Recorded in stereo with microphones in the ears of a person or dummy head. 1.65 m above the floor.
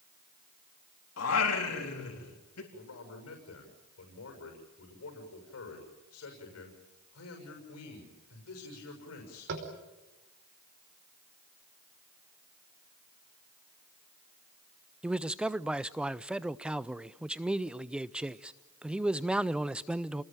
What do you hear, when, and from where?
1.2 s singing: 85° left, 4 m
2.7 s a man speaking: 90° left, 6.5 m
9.5 s tapping: 65° right (ahead or behind), 4.5 m
15.0 s a man speaking: 10° right (ahead or behind), 0.6 m